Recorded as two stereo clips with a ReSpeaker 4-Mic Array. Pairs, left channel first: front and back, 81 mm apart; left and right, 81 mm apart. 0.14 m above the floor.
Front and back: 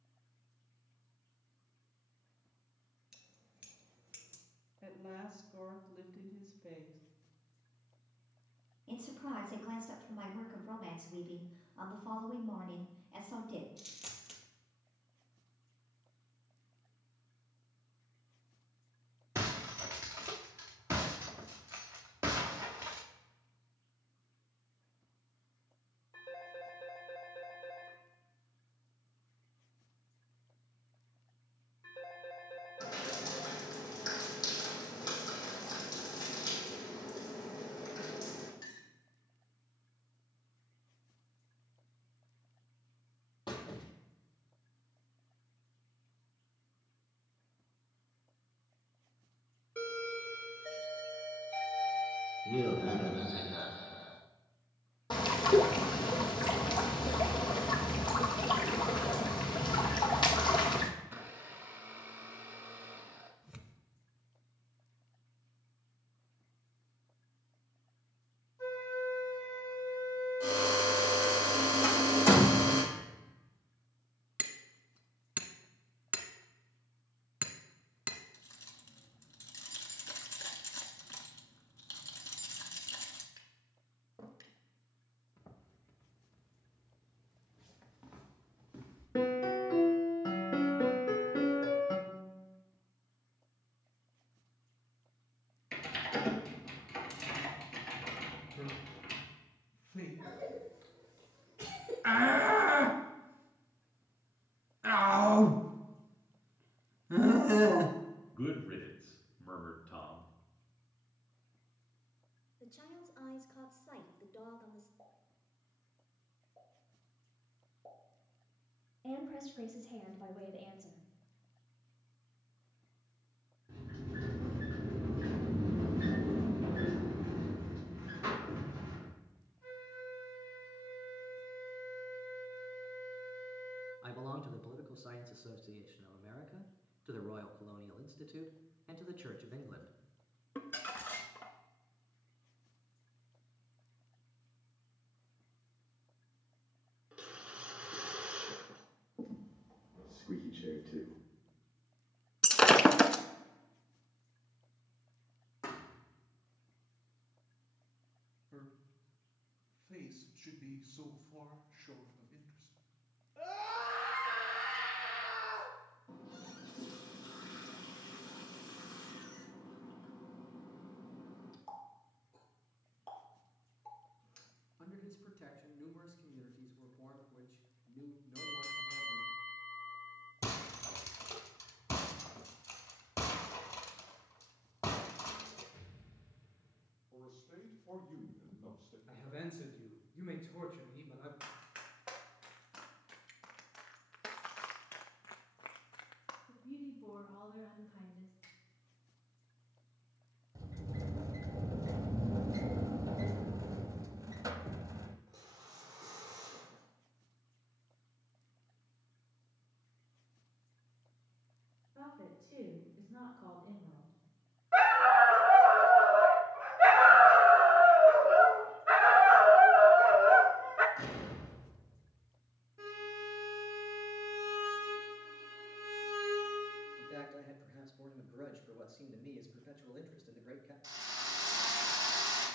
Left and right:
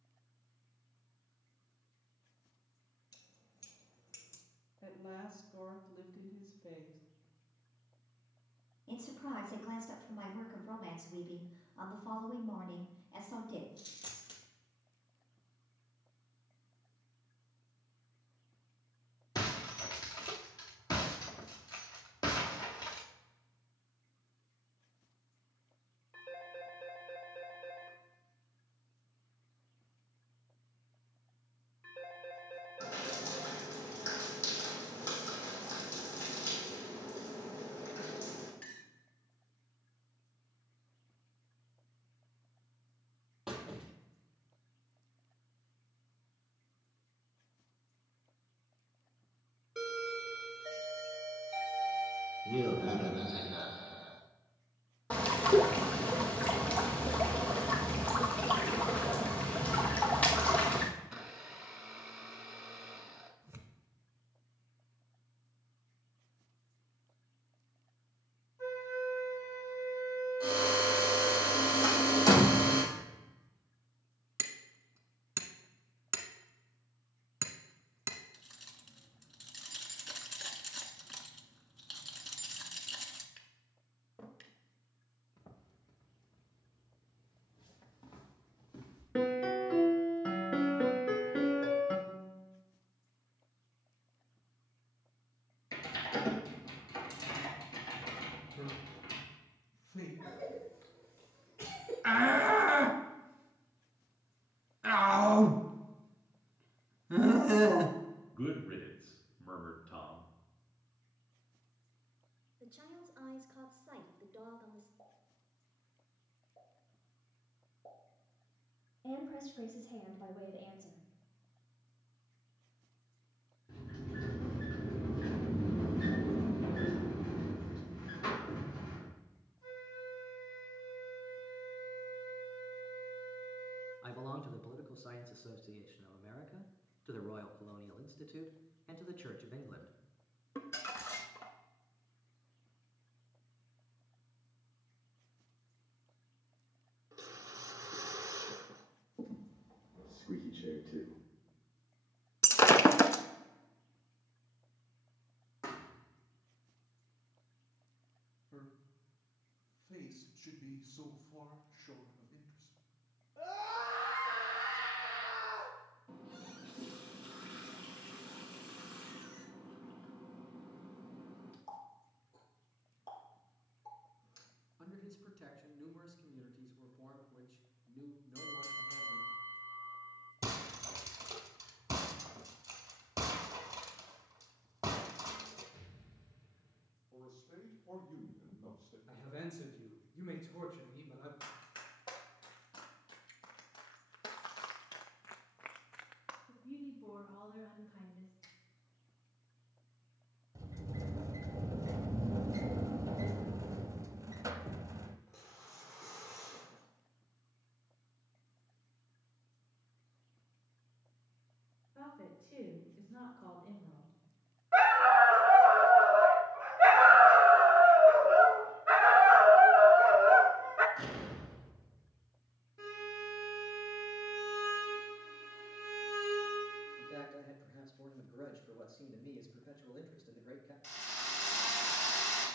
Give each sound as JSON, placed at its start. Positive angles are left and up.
{"t": 3.1, "sound": "keys jangling", "azimuth_deg": 95, "distance_m": 1.8}
{"t": 4.8, "sound": "a woman speaking", "azimuth_deg": 105, "distance_m": 2.5}
{"t": 8.9, "sound": "a woman speaking", "azimuth_deg": 110, "distance_m": 4.0}
{"t": 13.8, "sound": "a dropped coin", "azimuth_deg": 95, "distance_m": 1.8}
{"t": 19.4, "sound": "breaking glass", "azimuth_deg": 125, "distance_m": 2.5}
{"t": 26.1, "sound": "a phone ringing", "azimuth_deg": 30, "distance_m": 3.0}
{"t": 32.8, "sound": "dripping", "azimuth_deg": 35, "distance_m": 3.0}
{"t": 38.6, "sound": "a clink", "azimuth_deg": 20, "distance_m": 1.4}
{"t": 43.5, "sound": "a squeak", "azimuth_deg": -5, "distance_m": 1.7}
{"t": 49.8, "sound": "a doorbell", "azimuth_deg": -20, "distance_m": 1.4}
{"t": 55.1, "sound": "a bird", "azimuth_deg": 20, "distance_m": 1.5}
{"t": 61.0, "sound": "a blender", "azimuth_deg": -165, "distance_m": 1.2}
{"t": 63.4, "sound": "tearing paper", "azimuth_deg": -105, "distance_m": 0.9}
{"t": 68.6, "sound": "a flute", "azimuth_deg": 40, "distance_m": 2.0}
{"t": 70.4, "sound": "a drill", "azimuth_deg": 120, "distance_m": 2.5}
{"t": 71.8, "sound": "a door slam", "azimuth_deg": 60, "distance_m": 3.5}
{"t": 74.4, "sound": "hammering", "azimuth_deg": -115, "distance_m": 1.1}
{"t": 78.3, "sound": "keys jangling", "azimuth_deg": 0, "distance_m": 0.9}
{"t": 83.4, "sound": "tapping", "azimuth_deg": 165, "distance_m": 1.3}
{"t": 85.4, "sound": "footsteps", "azimuth_deg": 55, "distance_m": 2.0}
{"t": 89.2, "sound": "a piano", "azimuth_deg": 15, "distance_m": 1.2}
{"t": 92.1, "sound": "a piano", "azimuth_deg": 50, "distance_m": 1.9}
{"t": 95.7, "sound": "typing on a keyboard", "azimuth_deg": 80, "distance_m": 2.5}
{"t": 98.6, "sound": "a man speaking", "azimuth_deg": 60, "distance_m": 2.5}
{"t": 100.2, "sound": "a cough", "azimuth_deg": 130, "distance_m": 1.6}
{"t": 102.0, "sound": "a shout", "azimuth_deg": -155, "distance_m": 1.1}
{"t": 108.3, "sound": "a man speaking", "azimuth_deg": 45, "distance_m": 1.4}
{"t": 112.6, "sound": "a woman speaking", "azimuth_deg": -25, "distance_m": 1.9}
{"t": 115.0, "sound": "a pop", "azimuth_deg": 95, "distance_m": 3.0}
{"t": 119.0, "sound": "a woman speaking", "azimuth_deg": 95, "distance_m": 3.0}
{"t": 123.7, "sound": "a sliding door", "azimuth_deg": 125, "distance_m": 4.0}
{"t": 129.6, "sound": "a flute", "azimuth_deg": 65, "distance_m": 4.0}
{"t": 134.0, "sound": "a man speaking", "azimuth_deg": 130, "distance_m": 1.2}
{"t": 140.6, "sound": "crumpling", "azimuth_deg": 55, "distance_m": 1.0}
{"t": 147.1, "sound": "a whoosh", "azimuth_deg": -110, "distance_m": 0.5}
{"t": 149.2, "sound": "a squeak", "azimuth_deg": 90, "distance_m": 3.5}
{"t": 152.4, "sound": "breaking glass", "azimuth_deg": 75, "distance_m": 0.5}
{"t": 155.6, "sound": "a thud", "azimuth_deg": 45, "distance_m": 3.5}
{"t": 158.5, "sound": "a man speaking", "azimuth_deg": 105, "distance_m": 2.0}
{"t": 163.4, "sound": "a scream", "azimuth_deg": 80, "distance_m": 3.0}
{"t": 166.1, "sound": "a running tap", "azimuth_deg": 30, "distance_m": 1.9}
{"t": 171.7, "sound": "a running tap", "azimuth_deg": 75, "distance_m": 2.0}
{"t": 174.8, "sound": "a man speaking", "azimuth_deg": 5, "distance_m": 2.0}
{"t": 178.3, "sound": "a bell", "azimuth_deg": 65, "distance_m": 1.2}
{"t": 180.4, "sound": "breaking glass", "azimuth_deg": -45, "distance_m": 1.7}
{"t": 185.7, "sound": "an explosion", "azimuth_deg": 55, "distance_m": 3.0}
{"t": 187.1, "sound": "a man speaking", "azimuth_deg": 95, "distance_m": 3.5}
{"t": 189.1, "sound": "a man speaking", "azimuth_deg": 60, "distance_m": 2.5}
{"t": 191.4, "sound": "running footsteps", "azimuth_deg": 105, "distance_m": 3.0}
{"t": 196.5, "sound": "a woman speaking", "azimuth_deg": 35, "distance_m": 2.5}
{"t": 198.4, "sound": "a finger snap", "azimuth_deg": 60, "distance_m": 2.5}
{"t": 200.6, "sound": "a sliding door", "azimuth_deg": -135, "distance_m": 0.6}
{"t": 205.3, "sound": "a whoosh", "azimuth_deg": 140, "distance_m": 1.9}
{"t": 211.9, "sound": "a woman speaking", "azimuth_deg": 140, "distance_m": 2.5}
{"t": 214.7, "sound": "a dog barking", "azimuth_deg": -130, "distance_m": 0.6}
{"t": 221.0, "sound": "an explosion", "azimuth_deg": 5, "distance_m": 1.4}
{"t": 222.8, "sound": "a violin", "azimuth_deg": 135, "distance_m": 1.5}
{"t": 227.0, "sound": "a man speaking", "azimuth_deg": 100, "distance_m": 3.0}
{"t": 230.8, "sound": "a drill", "azimuth_deg": 145, "distance_m": 3.0}